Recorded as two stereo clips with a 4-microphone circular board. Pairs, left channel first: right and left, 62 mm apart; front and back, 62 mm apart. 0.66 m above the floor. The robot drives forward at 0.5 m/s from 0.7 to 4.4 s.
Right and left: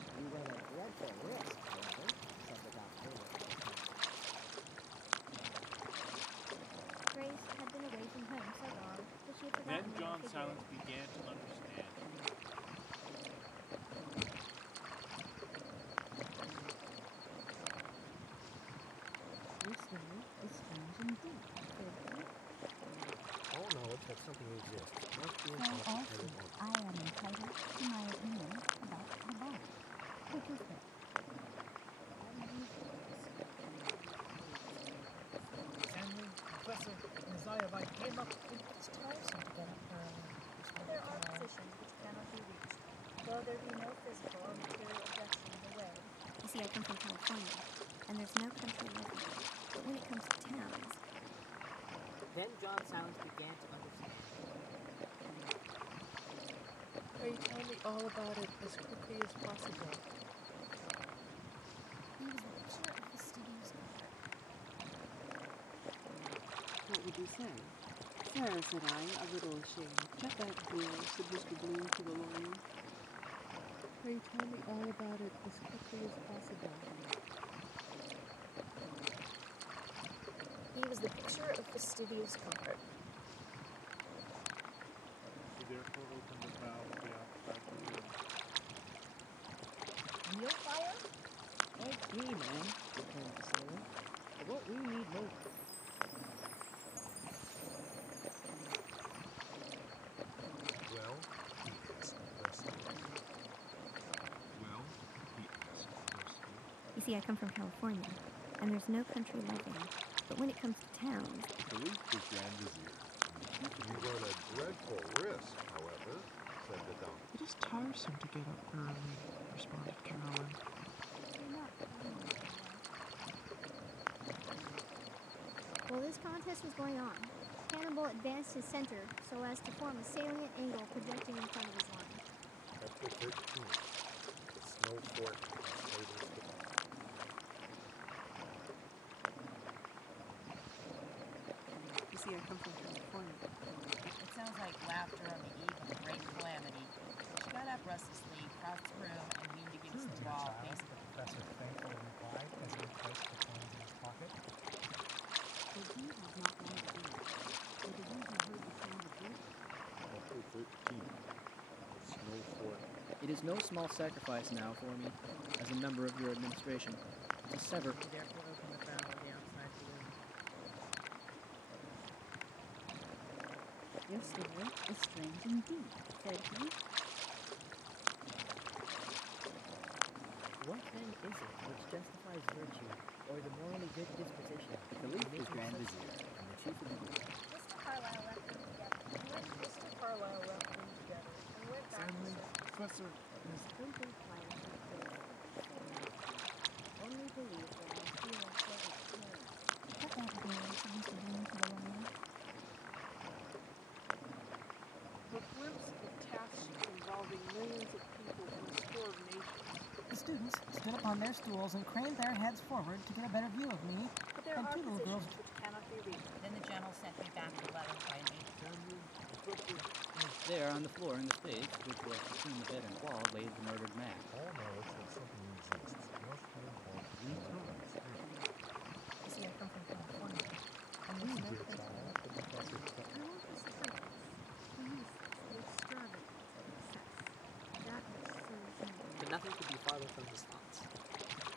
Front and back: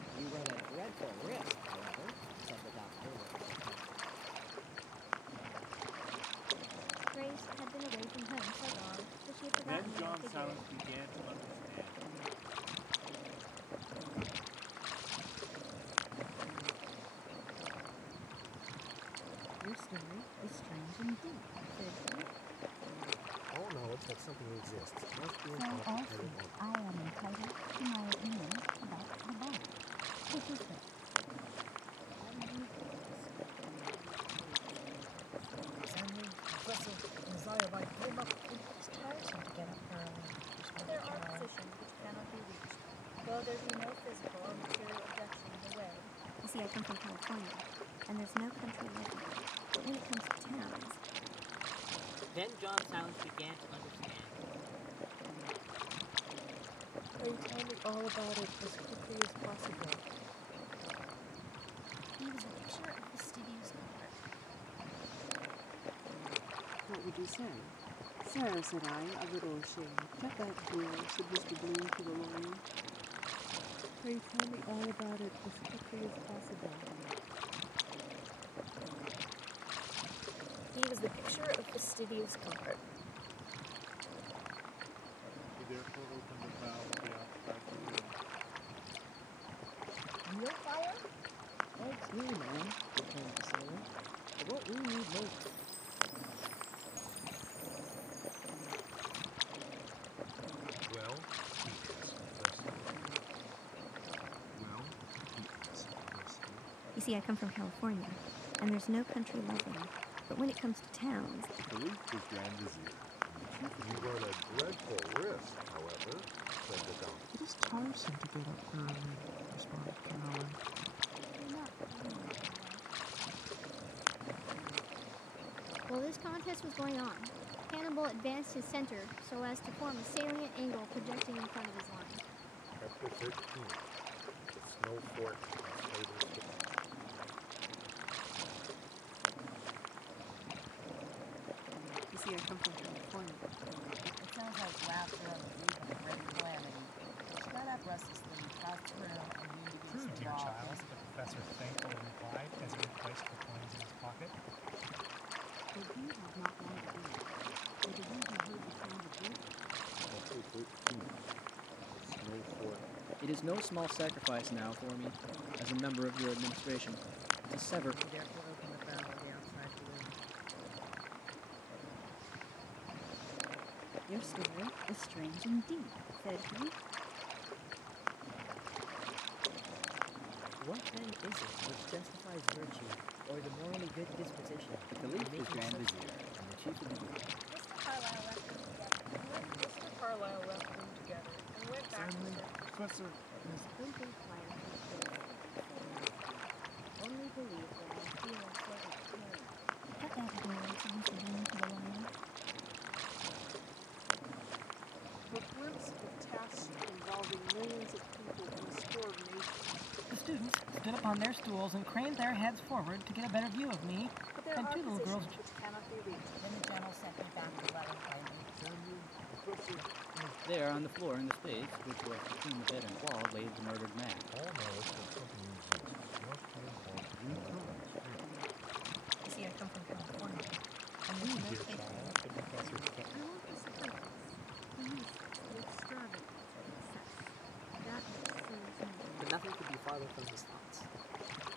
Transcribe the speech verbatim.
You run a dreadful risk, however, said the doctor. Grace had been away from home so long that she had forgotten. Then John Silence began to understand. This story is strange indeed, said he. All knowledge that something exists must be imparted. So also, I am entitled to my opinion about the body. Which is this? Henry, Professor, Messiah, I came up with there are positions which cannot be reached, though there be no physical or material objection in the way. You see, I come from California, and there's no country like it. But when it comes to towns... Then John Silence began to understand. Pray tell me all about it as quickly as possible. He was a picture of the studios art. What would you say? Sir, said I, a little ashamed, shut that door, said Mister Bloom to the lawyer. Pray tell me all about it as quickly as possible. He was the picture of fastidious comfort. He therefore opened the valve of the outside door. Real fire? That's me, man, returned the sailor. But what we need most. Well, he asked firstly. Well, he asked firstly. You see, I come from California, and there's no country loving. But when it comes to towns... The police was Grand Vizier. You run a dreadful risk, however, said the doctor. It is tiresome to get up early, responded Carolyn. You're not early. While this contest was going on, Hannibal advanced his center so as to form a salient angle projecting in front of his line. Chapter thirteen. The Snow Fort and Slater's Defense. See, I come from California. It sounds like laughter on the eve of a great calamity. She got up restlessly, crossed the room, and leaned against hmm, the wall. Child, the professor thankfully replied as he replaced the coins in his pocket. The deed was not long to do. Or the one who heard the sound of death. Chapter thirteen. Snow Fort. It is no small sacrifice now for me, as a member of your administration, to sever... Therefore open the valve of the outside balloon. Your story is strange indeed, said he. What then is it which justifies virtue, or the morally good disposition? The Caliph is Grand Vizier, and the Chief of the Group. Mister Carlyle left them together, and went, Mister Carlyle left them together, and went back Family, to the... Professor, Miss Clinton planned to kill only believe that I feel a sort of terror. Cut that door, said Mister Bloom to the lawyer. A glimpse of tasks involving millions of people in a score of nations. The students stood upon their stools and craned their heads forward to get a better view of me. But there and are two little girls which cannot be reached. Then the general sent me back the letter finally. There, on the floor in the space, which was between the bed and wall, lay the murdered man. All knowledge that something exists must be involved in occurrence. You see, I come from California, and there's no place I want the surprise. The use, the extravagance of excess, that which serves me. But nothing could be farther from his thoughts.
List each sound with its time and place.
0.1 s a man speaking: 95° right; by 4.0 s 100° right
7.1 s a woman speaking: 55° left
9.7 s a man speaking: straight behind
14.2 s knocking: 15° right
19.6 s a woman speaking: 85° right
23.5 s a man speaking: 30° right
25.5 s a woman speaking: 150° left
32.2 s a woman speaking: 105° right
35.9 s a man speaking: 165° right
38.7 s a woman speaking: 105° left
40.8 s a woman speaking: 130° left
46.4 s a woman speaking: 175° left
52.3 s a man speaking: 110° right
57.2 s a woman speaking: straight ahead
62.2 s a woman speaking: 100° left
66.9 s a woman speaking: 30° right
70.2 s a woman speaking: 15° right
74.0 s a woman speaking: 50° right
80.8 s a woman speaking: 55° left
85.6 s a man speaking: 135° right
90.3 s a woman speaking: 30° left
91.7 s a woman speaking: 15° right
95.4 s a chime: 40° right
100.9 s a man speaking: 115° right
104.5 s a man speaking: 155° left
107.0 s a woman speaking: 65° left
111.6 s a man speaking: 30° left
113.8 s a man speaking: 170° right
117.3 s a woman speaking: 170° right
121.4 s a woman speaking: 135° right
125.9 s a woman speaking: 65° left
132.8 s a man speaking: 60° left
142.1 s a woman speaking: 55° right
144.2 s a woman speaking: straight behind
149.9 s a man speaking: 85° right
155.8 s a woman speaking: 60° right
160.1 s a man speaking: 5° left
163.2 s a man speaking: 50° left
168.0 s a man speaking: 140° right
174.1 s a woman speaking: 80° left
180.6 s a man speaking: 110° left
184.9 s a man speaking: 125° right
187.5 s a woman speaking: 140° left
189.6 s a woman speaking: 75° left
191.9 s a man speaking: 135° left
193.8 s a woman speaking: 50° right
200.0 s a woman speaking: 60° right
205.3 s a woman speaking: 25° right
210.1 s a man speaking: 110° right
214.4 s a woman speaking: 35° right
216.4 s a woman speaking: 10° left
218.5 s a man speaking: 30° right
220.4 s a man speaking: 35° left
224.3 s a man speaking: 120° left
227.2 s a man speaking: 175° left
229.2 s a woman speaking: 80° right
231.2 s a man speaking: 80° right
233.1 s a woman speaking: 45° right
239.2 s a man speaking: 170° left